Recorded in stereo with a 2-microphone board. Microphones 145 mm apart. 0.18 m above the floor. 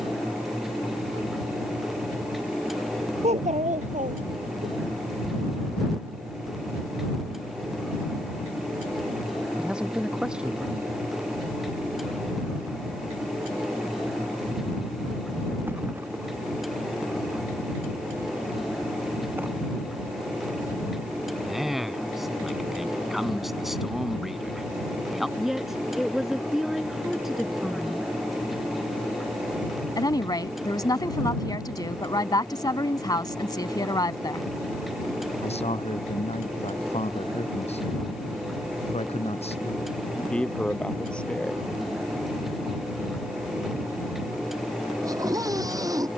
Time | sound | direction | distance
3.2 | a child speaking | 55° right (ahead or behind) | ?
9.6 | a man speaking | 5° right (ahead or behind) | ?
15.7 | a thud | 15° right (ahead or behind) | ?
21.4 | a man speaking | centre (ahead or behind) | ?
25.4 | a woman speaking | 5° right (ahead or behind) | ?
30.0 | a woman speaking | 25° left (ahead or behind) | ?
35.4 | a man speaking | 45° left (ahead or behind) | ?
40.2 | a man speaking | 5° left (ahead or behind) | ?
45.0 | a scream | 25° right (ahead or behind) | ?